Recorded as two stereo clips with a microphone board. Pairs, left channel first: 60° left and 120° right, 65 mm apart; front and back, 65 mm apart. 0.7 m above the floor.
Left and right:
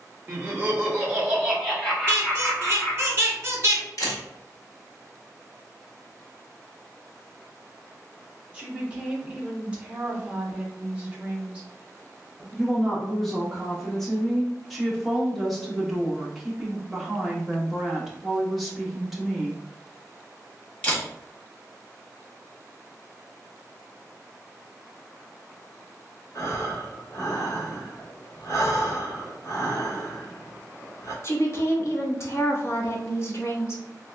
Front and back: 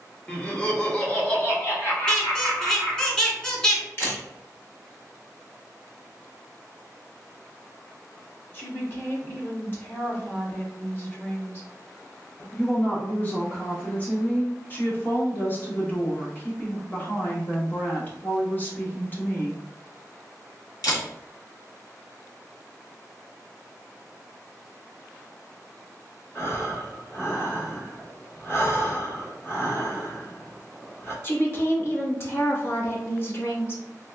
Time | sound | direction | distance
0.3 | laughter | 65° right | 2 m
2.1 | a squeak | 75° right | 1.3 m
4.0 | a camera shutter | 45° left | 1.8 m
8.5 | a woman speaking | 50° right | 1.4 m
12.5 | a woman speaking | 20° right | 1.0 m
14.7 | a woman speaking | 30° right | 1.1 m
20.8 | a camera shutter | 10° right | 1.5 m
26.4 | breathing | 45° left | 1.4 m
31.2 | a woman speaking | 35° left | 1.0 m